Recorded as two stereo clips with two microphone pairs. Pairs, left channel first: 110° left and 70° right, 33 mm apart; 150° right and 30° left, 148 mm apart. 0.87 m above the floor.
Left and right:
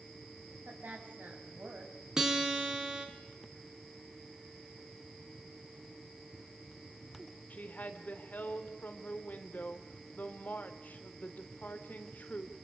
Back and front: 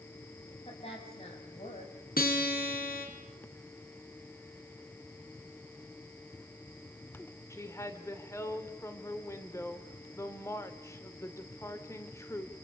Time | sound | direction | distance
0.7 | a woman speaking | 100° right | 6 m
2.2 | a guitar | 145° right | 3.5 m
7.5 | a woman speaking | 140° left | 2.5 m